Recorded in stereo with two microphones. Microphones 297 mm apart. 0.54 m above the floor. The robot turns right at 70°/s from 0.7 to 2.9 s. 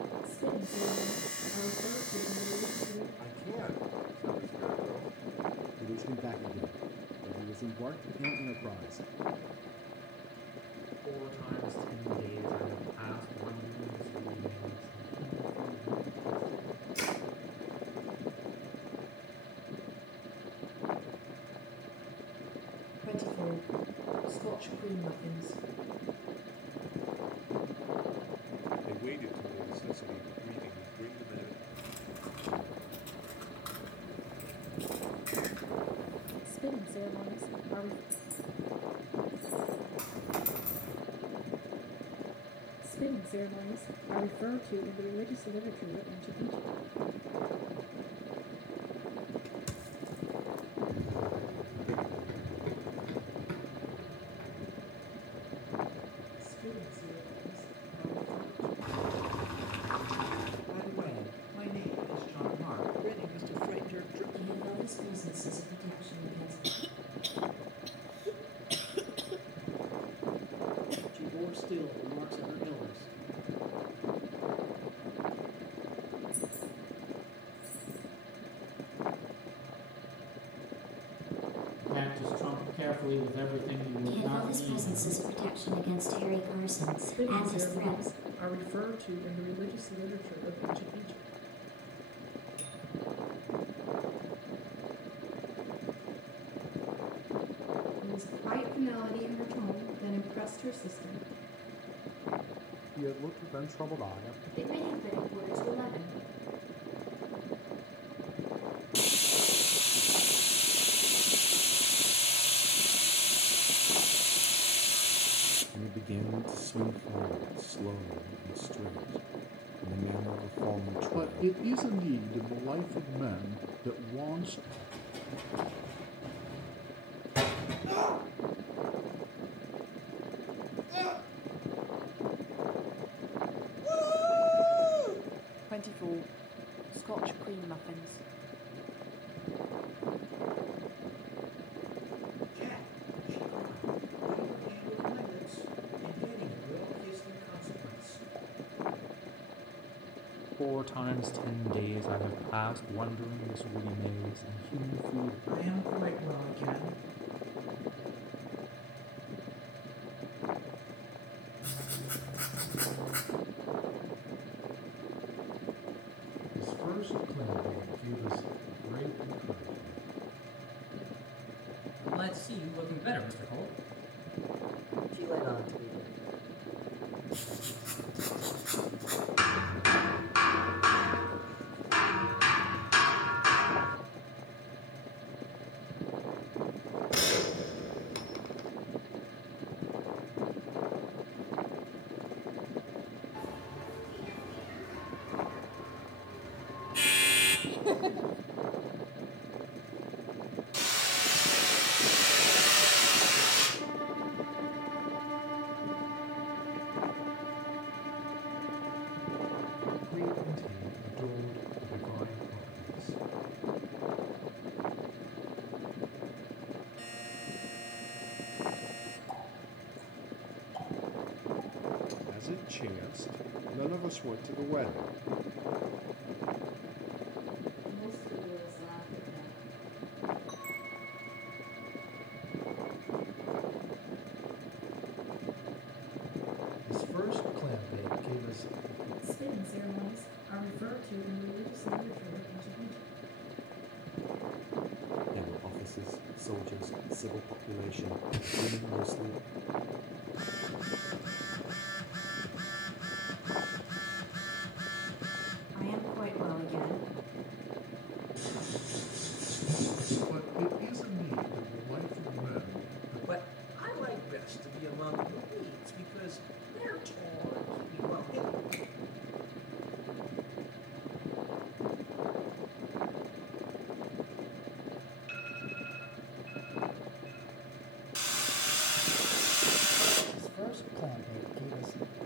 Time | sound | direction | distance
0.2 | a woman speaking | 65° left | 9.5 m
3.2 | a man speaking | 10° left (ahead or behind) | 1.8 m
5.8 | a man speaking | 10° right (ahead or behind) | 0.7 m
8.2 | a piano | 35° left (ahead or behind) | 2.0 m
11.0 | a man speaking | 5° left (ahead or behind) | 6.5 m
16.9 | crushing | 80° right | 9 m
23.1 | a woman speaking | 25° left (ahead or behind) | 6.5 m
28.9 | a man speaking | 30° left (ahead or behind) | 1.0 m
31.7 | cutlery clinking | 60° left (ahead or behind) | 3 m
36.5 | a woman speaking | 15° left (ahead or behind) | 0.8 m
38.1 | keys jangling | 50° left (ahead or behind) | 1.7 m
40.0 | a dropped coin | 80° right | 2 m
42.8 | a woman speaking | 35° left (ahead or behind) | 0.8 m
49.5 | a crack | 60° left (ahead or behind) | 1.6 m
50.9 | running footsteps | 60° right (ahead or behind) | 1.5 m
56.4 | a woman speaking | 45° left (ahead or behind) | 3.5 m
58.8 | boiling | 65° left (ahead or behind) | 2 m
60.7 | a man speaking | 80° left | 3.5 m
63.0 | a man speaking | 25° right (ahead or behind) | 1.1 m
64.3 | a woman speaking | 60° right (ahead or behind) | 8.5 m
66.6 | a cough | 20° right (ahead or behind) | 0.8 m
71.1 | a man speaking | 20° right (ahead or behind) | 1.3 m
76.3 | keys jangling | 40° right (ahead or behind) | 9 m
81.8 | a man speaking | 15° right (ahead or behind) | 5 m
84.0 | a woman speaking | 65° right (ahead or behind) | 3 m
87.0 | a woman speaking | 45° right (ahead or behind) | 2.0 m
92.6 | a bicycle bell | 60° left (ahead or behind) | 4 m
98.0 | a woman speaking | 30° left (ahead or behind) | 6 m
103.0 | a man speaking | 10° left (ahead or behind) | 0.7 m
104.5 | a woman speaking | 10° left (ahead or behind) | 5.5 m
109.0 | frying | 20° left (ahead or behind) | 1.0 m
115.7 | a man speaking | 20° right (ahead or behind) | 0.6 m
121.1 | a man speaking | 15° right (ahead or behind) | 0.7 m
124.7 | a rattle | 5° right (ahead or behind) | 6 m
127.9 | a shout | 25° right (ahead or behind) | 0.7 m
133.8 | a shout | 10° left (ahead or behind) | 1.3 m
135.7 | a woman speaking | 5° left (ahead or behind) | 0.6 m
142.5 | a man speaking | 40° right (ahead or behind) | 7.5 m
148.3 | a pop | 15° right (ahead or behind) | 1.1 m
150.6 | a man speaking | 15° left (ahead or behind) | 0.7 m
155.5 | a woman speaking | 50° right (ahead or behind) | 7 m
161.6 | writing | 5° left (ahead or behind) | 3 m
166.6 | a man speaking | 50° right (ahead or behind) | 3 m
172.0 | a man speaking | 45° left (ahead or behind) | 4 m
175.1 | a man speaking | 10° right (ahead or behind) | 1.9 m
177.3 | writing | centre (ahead or behind) | 6 m
179.4 | hammering | 55° left (ahead or behind) | 1.0 m
187.1 | a gunshot | 40° left (ahead or behind) | 1.2 m
193.3 | a bell | 30° left (ahead or behind) | 7 m
197.7 | laughter | 15° right (ahead or behind) | 0.8 m
200.7 | hammering | 60° right (ahead or behind) | 6.5 m
203.8 | a violin | 35° right (ahead or behind) | 3.5 m
210.1 | a man speaking | 50° right (ahead or behind) | 3 m
217.0 | a buzzer | 20° right (ahead or behind) | 2.5 m
219.3 | a running tap | 40° left (ahead or behind) | 7 m
222.3 | a man speaking | 25° right (ahead or behind) | 0.6 m
227.9 | a woman speaking | 50° right (ahead or behind) | 7.5 m
230.5 | a bell | 70° right (ahead or behind) | 1.7 m
236.9 | a man speaking | 60° left (ahead or behind) | 2.5 m
239.2 | a woman speaking | 40° right (ahead or behind) | 5.5 m
245.3 | a man speaking | 20° right (ahead or behind) | 1.0 m
248.3 | breathing | 30° left (ahead or behind) | 1.3 m
250.3 | a phone buzzing | 10° left (ahead or behind) | 1.5 m
255.7 | a woman speaking | 65° left (ahead or behind) | 4 m
258.4 | scissors | 45° right (ahead or behind) | 9.5 m
260.3 | a man speaking | 70° right (ahead or behind) | 3.5 m
263.3 | a man speaking | 45° left (ahead or behind) | 2.5 m
268.7 | a finger snap | 55° left (ahead or behind) | 4 m
275.3 | an alarm | 30° right (ahead or behind) | 8.5 m
278.1 | hammering | 70° right (ahead or behind) | 2 m
280.3 | a man speaking | 20° left (ahead or behind) | 2.5 m